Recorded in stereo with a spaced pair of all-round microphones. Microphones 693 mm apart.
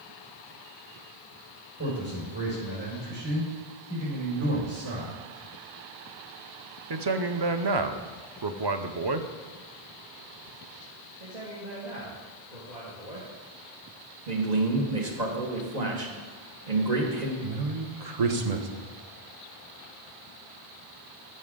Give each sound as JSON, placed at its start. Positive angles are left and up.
{"t": 1.8, "sound": "a man speaking", "side_deg": -15, "distance_m": 5.0}
{"t": 6.9, "sound": "a man speaking", "side_deg": -40, "distance_m": 0.6}
{"t": 11.2, "sound": "a man speaking", "side_deg": -75, "distance_m": 1.9}
{"t": 14.3, "sound": "a man speaking", "side_deg": -75, "distance_m": 1.6}
{"t": 17.4, "sound": "a man speaking", "side_deg": -65, "distance_m": 1.0}